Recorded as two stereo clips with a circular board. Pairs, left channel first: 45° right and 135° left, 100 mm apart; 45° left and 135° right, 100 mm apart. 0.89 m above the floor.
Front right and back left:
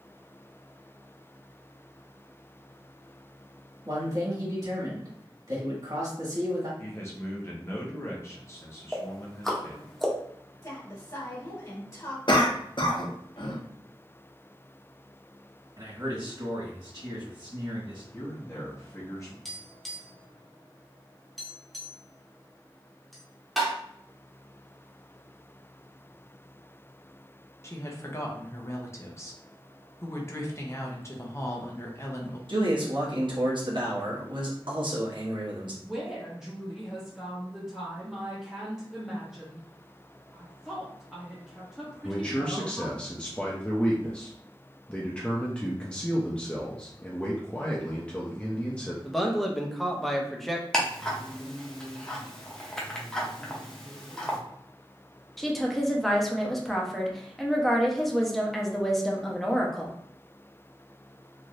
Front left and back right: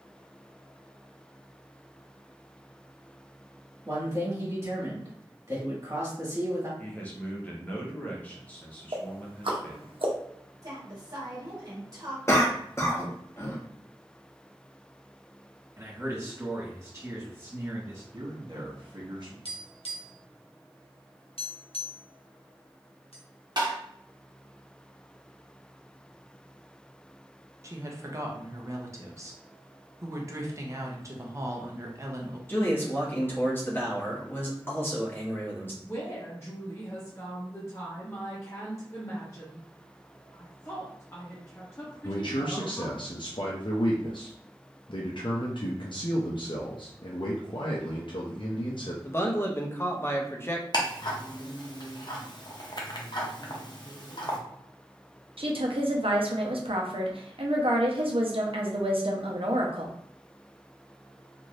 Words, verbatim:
One thing he determined, that he would cross the sea without... He has moved in no direction since this woman has been. Sat beside him and talked. And I heard his story, his tears with sneering his... Here and there figures... She had forgotten her relatives, who were drifting out into the hall under Ellen. Julius, walking towards the bower, was also angry with himself. Where Julie has found the time, I can't imagine. I thought I had kept her pretty. To ensure success in spite of their weakness, they determined to conceal themselves and wait quietly until the Indians had... The bundle had been caught by a projectile. She took his advice when it was proffered, and regarded his wisdom as the wisdom of an oracle.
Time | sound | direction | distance
3.9 | a man speaking | 165° left | 1.9 m
6.8 | a man speaking | 15° right | 0.9 m
8.9 | ticking | 130° right | 0.7 m
10.6 | a woman speaking | 95° right | 1.5 m
12.3 | a cough | 15° right | 0.9 m
15.8 | a man speaking | 165° left | 1.9 m
18.1 | a man speaking | 100° right | 0.9 m
19.4 | tapping | 45° left | 0.9 m
23.6 | tapping | 135° right | 1.2 m
27.6 | a woman speaking | 90° right | 0.7 m
32.5 | a man speaking | 110° left | 1.1 m
35.8 | a woman speaking | 55° left | 0.8 m
42.0 | a man speaking | 30° left | 0.5 m
49.0 | a man speaking | 40° left | 0.5 m
50.7 | ticking | 35° left | 0.8 m
55.4 | a woman speaking | 135° right | 0.7 m